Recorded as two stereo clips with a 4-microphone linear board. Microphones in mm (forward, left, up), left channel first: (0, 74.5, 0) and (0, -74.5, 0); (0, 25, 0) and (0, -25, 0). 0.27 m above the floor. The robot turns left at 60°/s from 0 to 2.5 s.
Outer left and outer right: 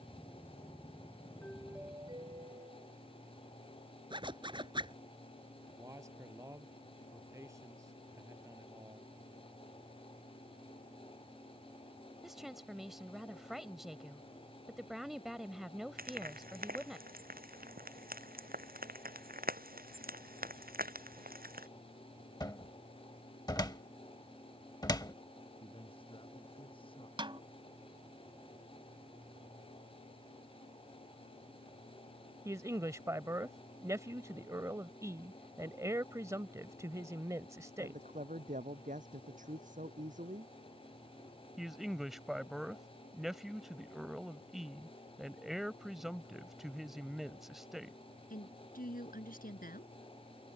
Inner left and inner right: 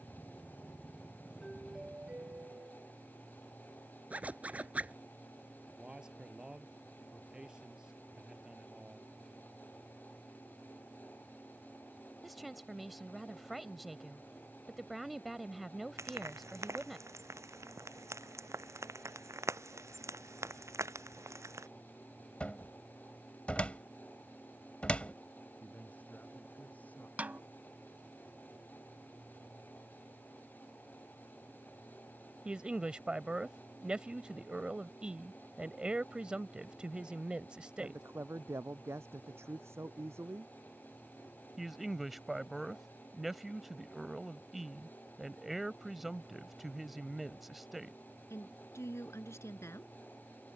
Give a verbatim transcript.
Was her love, her patience that had done it all. This transformation rather frightened Jegu, but the brownie bade him have no fears, for he would not. He is English by birth, nephew to the Earl of E, and heir presumptive to his immense estate. The clever devil guessed at the truth so easily? He is English by birth, nephew to the Earl of E, and heir presumptive to his immense estate. And do you understand them?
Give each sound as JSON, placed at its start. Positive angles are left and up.
{"t": 1.4, "sound": "a doorbell", "azimuth_deg": 10}
{"t": 4.1, "sound": "a zipper", "side_deg": -30}
{"t": 5.7, "sound": "a man speaking", "side_deg": -20}
{"t": 12.2, "sound": "a woman speaking", "side_deg": 0}
{"t": 16.0, "sound": "frying", "side_deg": -80}
{"t": 22.4, "sound": "a cupboard door", "side_deg": 25}
{"t": 25.6, "sound": "a man speaking", "side_deg": 35}
{"t": 27.2, "sound": "a snare drum", "side_deg": -35}
{"t": 32.5, "sound": "a man speaking", "side_deg": -20}
{"t": 37.8, "sound": "a man speaking", "side_deg": -60}
{"t": 41.6, "sound": "a man speaking", "side_deg": 0}
{"t": 48.3, "sound": "a woman speaking", "side_deg": 70}